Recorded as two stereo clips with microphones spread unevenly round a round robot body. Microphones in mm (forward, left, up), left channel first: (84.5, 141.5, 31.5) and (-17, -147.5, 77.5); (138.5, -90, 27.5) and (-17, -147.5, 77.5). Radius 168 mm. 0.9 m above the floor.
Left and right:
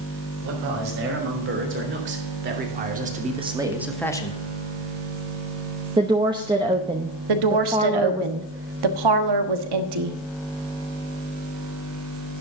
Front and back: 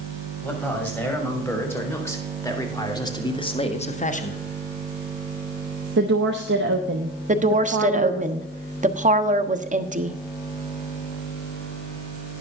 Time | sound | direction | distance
0.4 | a man speaking | 60° right | 6.5 m
6.0 | a woman speaking | 170° left | 0.7 m
7.3 | a woman speaking | 110° right | 1.3 m